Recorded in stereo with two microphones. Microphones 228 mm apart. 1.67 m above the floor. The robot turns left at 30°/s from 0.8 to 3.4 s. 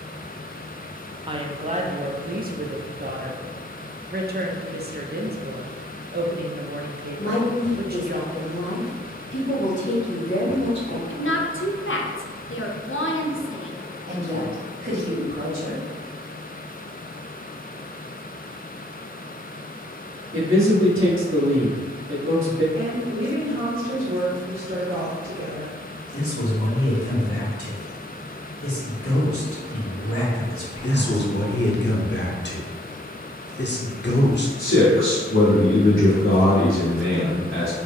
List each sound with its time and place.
1.3 s a woman speaking: 30° right, 0.5 m; by 8.2 s 95° right, 0.5 m
7.2 s a woman speaking: 50° left (ahead or behind), 1.7 m
11.1 s a woman speaking: 60° left (ahead or behind), 0.6 m
14.1 s a woman speaking: 40° right (ahead or behind), 1.5 m
20.3 s a man speaking: 65° right (ahead or behind), 1.3 m
22.8 s a woman speaking: 60° right (ahead or behind), 0.8 m
26.1 s a man speaking: 75° left (ahead or behind), 1.6 m
30.8 s a man speaking: 50° left (ahead or behind), 0.7 m
34.6 s a man speaking: 75° left (ahead or behind), 1.7 m